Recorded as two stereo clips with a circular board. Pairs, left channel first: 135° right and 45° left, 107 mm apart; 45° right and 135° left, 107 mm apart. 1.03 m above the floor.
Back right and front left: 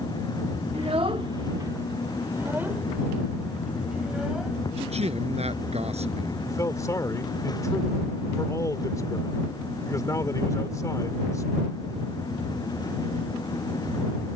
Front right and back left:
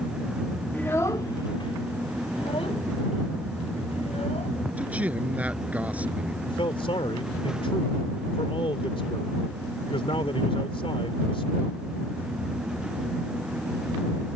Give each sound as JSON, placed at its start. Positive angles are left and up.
{"t": 0.7, "sound": "a child speaking", "azimuth_deg": 30}
{"t": 4.8, "sound": "a man speaking", "azimuth_deg": 55}
{"t": 6.5, "sound": "a man speaking", "azimuth_deg": -75}